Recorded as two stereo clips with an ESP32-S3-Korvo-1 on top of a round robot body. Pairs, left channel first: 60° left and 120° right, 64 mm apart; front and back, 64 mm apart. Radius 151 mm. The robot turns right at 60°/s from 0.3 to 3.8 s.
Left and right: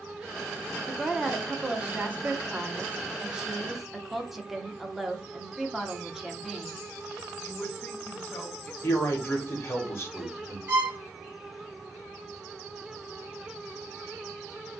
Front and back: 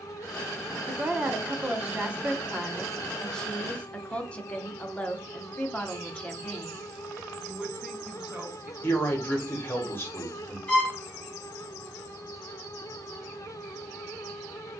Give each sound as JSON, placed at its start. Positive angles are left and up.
{"t": 0.9, "sound": "a woman speaking", "azimuth_deg": 145, "distance_m": 0.9}
{"t": 7.4, "sound": "a man speaking", "azimuth_deg": 105, "distance_m": 1.0}
{"t": 8.8, "sound": "a man speaking", "azimuth_deg": 40, "distance_m": 1.5}
{"t": 10.7, "sound": "a violin", "azimuth_deg": -65, "distance_m": 1.4}